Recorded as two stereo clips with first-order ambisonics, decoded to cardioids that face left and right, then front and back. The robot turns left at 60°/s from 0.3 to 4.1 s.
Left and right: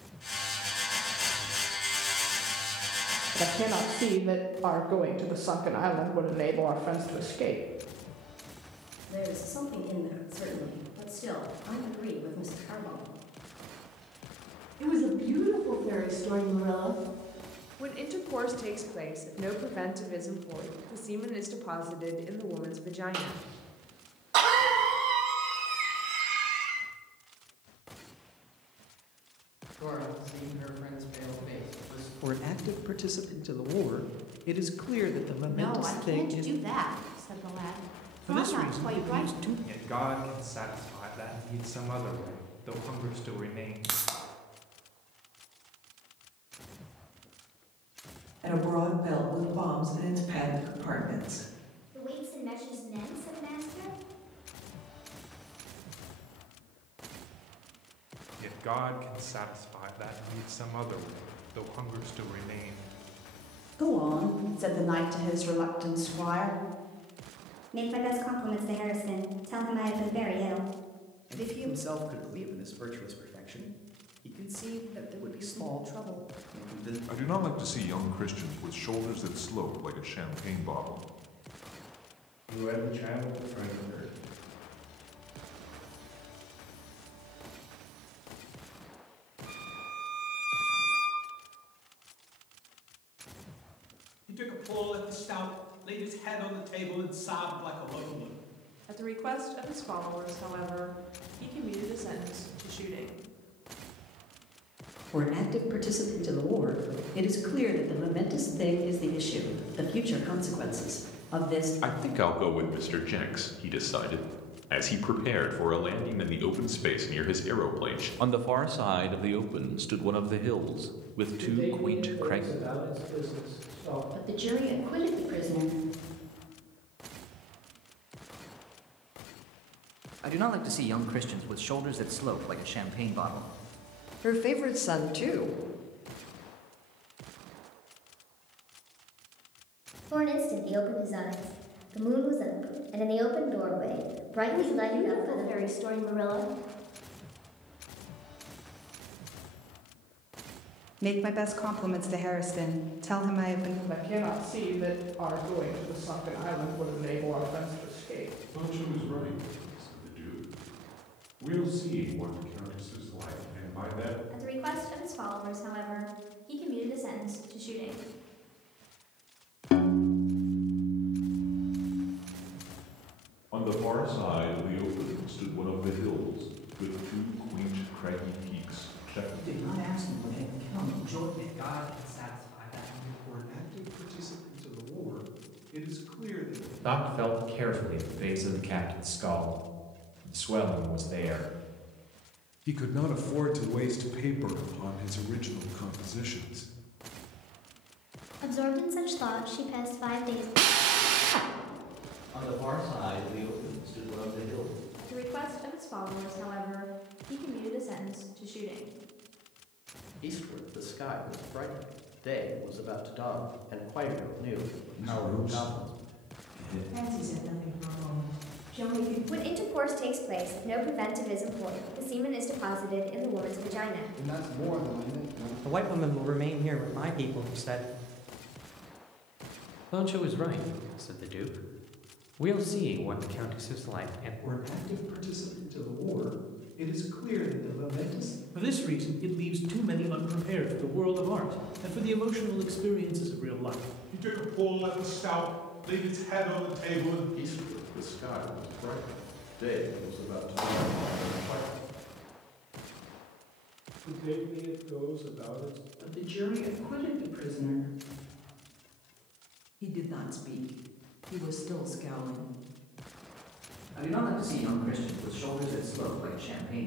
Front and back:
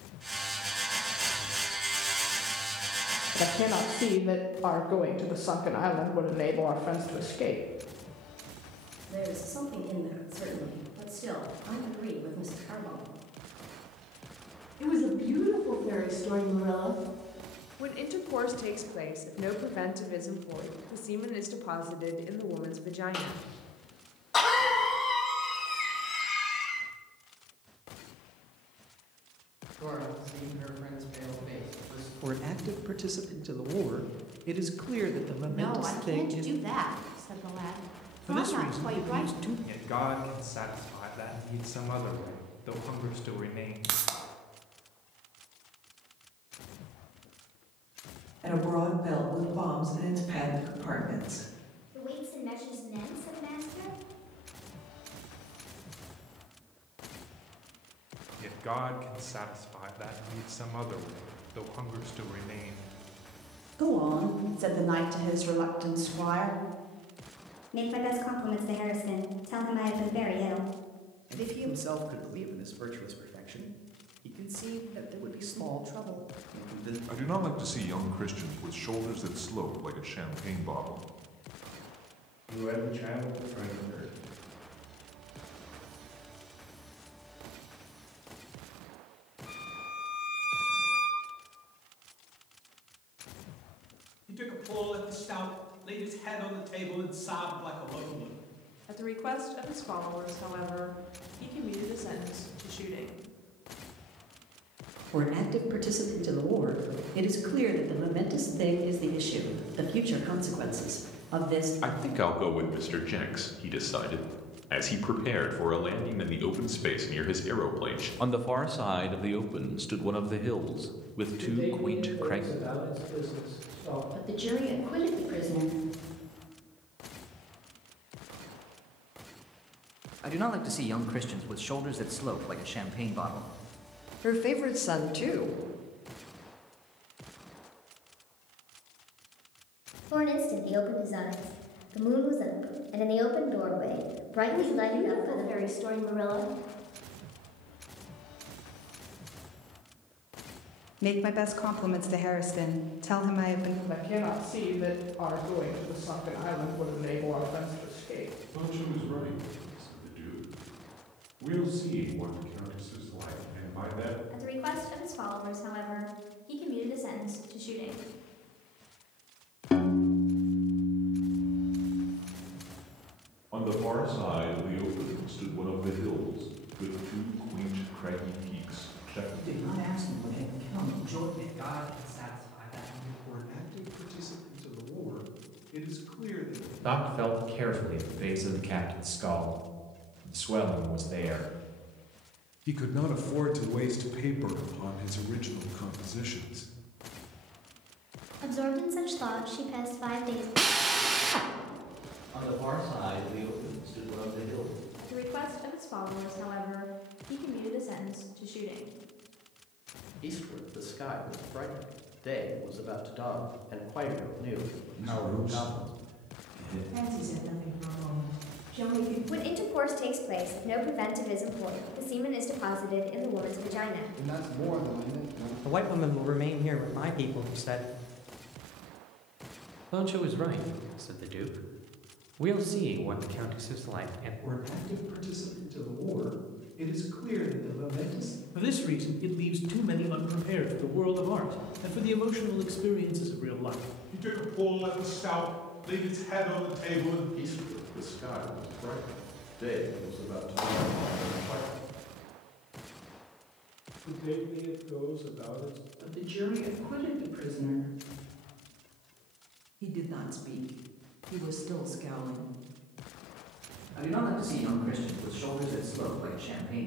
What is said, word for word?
I cannot see that our going to the sunken island would enable our friends to escape. There's something in there, certainly, but still, I agree with Mister Carbone. It was a beautiful fairy story, Marilla. When intercourse takes place, if no preventive is employed, the semen is deposited in the woman's vagina. Cora, seeing her friend's pale face, was for an active participant to the war, it is clear that the momentous no, thing is... No, I can't do that, said the lad. For this reason, quite right. Too... Yet God can satisfy that need some other way, though hunger still remains. And a broad belt with bombs in its padded compartments. The weights and measures men, said the master? Yet God can satisfy that need some other way, though hunger still remains. Go on, said the knight to his reluctant squire. Make my best compliments to Harrison. Tell him I have been very ill. And if he himself could believe in this virtuous perfection, he conceived that there would be small trouble. I do not like to see young Christians with shoulders that slope like a champagne bottle. You have traveled to Frankfurt. He took a pull at the snout, laid his head on the table, and sobbed like a little one. At the request of his followers, however, he commuted a sentence to shooting. For an active participant in the war, it is clear that the momentous thing is the issue, the future consequences of this. I think I'll go with Mister Jenks, he decided, as he prepared for a landing in the open space near his aeroplane. On the far side of the open stood one of the hills, with two quaint crank... But the jury acquitted the prisoner. I do not like to see young Christians with shoulders that slope like a champagne bottle. Her favorite son, too. For an instant, he opened his eyes. The moon was up, and in the open doorway, brightly lighted up by the fairy story, Marilla. Make my best compliments to Harrison. Tell him I have been... I cannot see that our going to the sunken island would enable our friends to escape. Function was right, said the Duke. We'll see what the Countess is like. By that. At the request of his followers, however, he commuted a sentence to shooting. On the far side of the open stood one of the hills, with two quaint, craggy peaks. Check. He did not ask me when he had come. Enjoy it. God can satisfy that. For an active participant in the war, it is clear that... Doc felt carefully at the base of the captain's skull. The swelling was there. He could not afford to waste paper upon his original compositions. Absorbed in such thought, she passed five days. On the far side of the open stood one of the hills. At the request of his followers, however, he commuted a sentence to shooting. Eastward, the sky was brightening. Day was about to dawn, and Quairo knew the power of goblins. Nancy said nothing for a moment. When intercourse takes place, if no preventive is employed, the semen is deposited in the woman's vagina. And that's more than I meant. The white woman will remain here with my people, he said. Sancho is right, said the Duke. We'll see what the Countess is like, and for an active participant in the war, it is clear that the momentous... For this reason, it leaves too many unprepared for the world of art, and for the emotional experiences of real life. He took a pull at the stout, laid his head on the table, and eastward. The sky was bright. Day was about to dawn on the fire. Sedately it goes about it. But the jury acquitted the prisoner. He did not speak. He was still scowling. I do not like to see young Christians with shoulders that slope like champagne.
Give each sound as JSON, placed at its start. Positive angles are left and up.
{"t": 3.4, "sound": "a woman speaking", "azimuth_deg": -5, "distance_m": 0.5}
{"t": 9.1, "sound": "a woman speaking", "azimuth_deg": 125, "distance_m": 2.5}
{"t": 14.8, "sound": "a woman speaking", "azimuth_deg": -60, "distance_m": 2.0}
{"t": 17.8, "sound": "a woman speaking", "azimuth_deg": 0, "distance_m": 0.8}
{"t": 23.1, "sound": "a cough", "azimuth_deg": -65, "distance_m": 1.3}
{"t": 29.8, "sound": "a man speaking", "azimuth_deg": 115, "distance_m": 1.7}
{"t": 32.2, "sound": "a man speaking", "azimuth_deg": 110, "distance_m": 0.7}
{"t": 35.5, "sound": "a woman speaking", "azimuth_deg": -130, "distance_m": 0.8}
{"t": 38.3, "sound": "a man speaking", "azimuth_deg": -85, "distance_m": 0.5}
{"t": 39.6, "sound": "a man speaking", "azimuth_deg": -10, "distance_m": 0.8}
{"t": 43.8, "sound": "a pop", "azimuth_deg": -160, "distance_m": 0.6}
{"t": 48.4, "sound": "a woman speaking", "azimuth_deg": -95, "distance_m": 3.0}
{"t": 51.9, "sound": "a woman speaking", "azimuth_deg": -20, "distance_m": 3.5}
{"t": 58.4, "sound": "a man speaking", "azimuth_deg": -95, "distance_m": 0.7}
{"t": 63.8, "sound": "a woman speaking", "azimuth_deg": 160, "distance_m": 1.5}
{"t": 67.7, "sound": "a woman speaking", "azimuth_deg": -25, "distance_m": 1.1}
{"t": 71.3, "sound": "a man speaking", "azimuth_deg": -170, "distance_m": 1.0}
{"t": 77.1, "sound": "a man speaking", "azimuth_deg": 115, "distance_m": 0.7}
{"t": 82.5, "sound": "a man speaking", "azimuth_deg": 60, "distance_m": 2.0}
{"t": 89.5, "sound": "a violin", "azimuth_deg": -40, "distance_m": 1.9}
{"t": 94.3, "sound": "a man speaking", "azimuth_deg": 75, "distance_m": 1.8}
{"t": 98.9, "sound": "a woman speaking", "azimuth_deg": -45, "distance_m": 1.2}
{"t": 105.1, "sound": "a man speaking", "azimuth_deg": 170, "distance_m": 1.5}
{"t": 111.8, "sound": "a man speaking", "azimuth_deg": 60, "distance_m": 0.8}
{"t": 118.2, "sound": "a man speaking", "azimuth_deg": -95, "distance_m": 0.6}
{"t": 121.4, "sound": "a man speaking", "azimuth_deg": -95, "distance_m": 1.8}
{"t": 124.1, "sound": "a woman speaking", "azimuth_deg": -90, "distance_m": 1.9}
{"t": 130.2, "sound": "a man speaking", "azimuth_deg": -95, "distance_m": 0.6}
{"t": 134.2, "sound": "a woman speaking", "azimuth_deg": 50, "distance_m": 0.7}
{"t": 140.1, "sound": "a woman speaking", "azimuth_deg": -10, "distance_m": 1.4}
{"t": 144.5, "sound": "a woman speaking", "azimuth_deg": 55, "distance_m": 1.2}
{"t": 151.0, "sound": "a woman speaking", "azimuth_deg": -10, "distance_m": 0.8}
{"t": 153.8, "sound": "a woman speaking", "azimuth_deg": -30, "distance_m": 0.9}
{"t": 158.5, "sound": "a man speaking", "azimuth_deg": -160, "distance_m": 2.0}
{"t": 164.3, "sound": "a woman speaking", "azimuth_deg": -20, "distance_m": 1.8}
{"t": 169.7, "sound": "a piano", "azimuth_deg": 70, "distance_m": 1.3}
{"t": 173.5, "sound": "a man speaking", "azimuth_deg": 105, "distance_m": 1.1}
{"t": 179.3, "sound": "a man speaking", "azimuth_deg": -145, "distance_m": 2.5}
{"t": 181.3, "sound": "a man speaking", "azimuth_deg": 100, "distance_m": 3.0}
{"t": 183.2, "sound": "a man speaking", "azimuth_deg": -10, "distance_m": 2.0}
{"t": 186.8, "sound": "a man speaking", "azimuth_deg": -130, "distance_m": 1.4}
{"t": 192.7, "sound": "a man speaking", "azimuth_deg": 40, "distance_m": 0.8}
{"t": 198.4, "sound": "a woman speaking", "azimuth_deg": 105, "distance_m": 1.0}
{"t": 200.6, "sound": "a drill", "azimuth_deg": -105, "distance_m": 0.5}
{"t": 202.3, "sound": "a man speaking", "azimuth_deg": 170, "distance_m": 2.0}
{"t": 205.0, "sound": "a woman speaking", "azimuth_deg": 5, "distance_m": 0.7}
{"t": 210.2, "sound": "a man speaking", "azimuth_deg": 55, "distance_m": 1.3}
{"t": 215.0, "sound": "a man speaking", "azimuth_deg": 140, "distance_m": 3.0}
{"t": 216.9, "sound": "a woman speaking", "azimuth_deg": 175, "distance_m": 2.0}
{"t": 219.3, "sound": "a woman speaking", "azimuth_deg": -20, "distance_m": 1.2}
{"t": 224.2, "sound": "a man speaking", "azimuth_deg": -165, "distance_m": 0.9}
{"t": 225.7, "sound": "a man speaking", "azimuth_deg": -20, "distance_m": 0.7}
{"t": 229.9, "sound": "a man speaking", "azimuth_deg": 145, "distance_m": 0.9}
{"t": 234.4, "sound": "a man speaking", "azimuth_deg": 85, "distance_m": 2.5}
{"t": 238.6, "sound": "a man speaking", "azimuth_deg": -20, "distance_m": 1.1}
{"t": 244.1, "sound": "a man speaking", "azimuth_deg": -75, "distance_m": 1.6}
{"t": 247.4, "sound": "a man speaking", "azimuth_deg": 85, "distance_m": 1.7}
{"t": 250.6, "sound": "a splash", "azimuth_deg": 15, "distance_m": 1.2}
{"t": 254.1, "sound": "a man speaking", "azimuth_deg": -55, "distance_m": 3.5}
{"t": 256.0, "sound": "a woman speaking", "azimuth_deg": 155, "distance_m": 3.5}
{"t": 259.8, "sound": "a woman speaking", "azimuth_deg": 150, "distance_m": 1.4}
{"t": 263.9, "sound": "a man speaking", "azimuth_deg": -165, "distance_m": 2.0}